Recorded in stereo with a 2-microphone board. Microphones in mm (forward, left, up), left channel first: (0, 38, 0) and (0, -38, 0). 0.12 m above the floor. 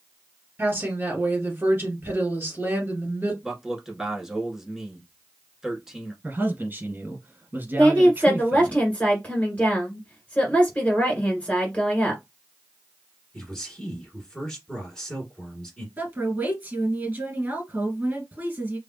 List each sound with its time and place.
0.6 s a woman speaking: 30° right (ahead or behind), 2.0 m
3.4 s a man speaking: 5° right (ahead or behind), 1.2 m
6.2 s a man speaking: 30° right (ahead or behind), 2 m
7.8 s a woman speaking: 20° left (ahead or behind), 1.7 m
13.3 s a man speaking: 10° left (ahead or behind), 1.4 m
16.0 s a woman speaking: 25° right (ahead or behind), 1.9 m